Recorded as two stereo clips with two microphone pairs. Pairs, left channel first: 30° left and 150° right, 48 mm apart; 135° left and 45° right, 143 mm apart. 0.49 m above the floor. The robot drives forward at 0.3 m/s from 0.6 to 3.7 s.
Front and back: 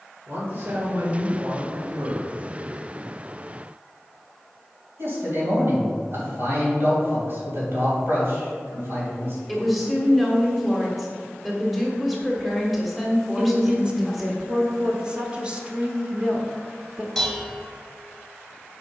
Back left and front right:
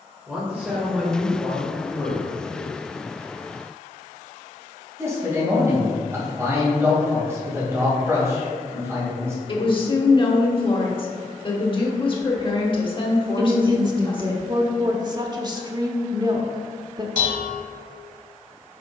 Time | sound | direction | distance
0.3 | a man speaking | 125° right | 1.5 m
5.0 | a man speaking | 115° right | 2.5 m
9.5 | a woman speaking | 125° left | 1.4 m
13.4 | a woman speaking | 90° right | 1.0 m
17.1 | dishes clattering | 125° left | 1.8 m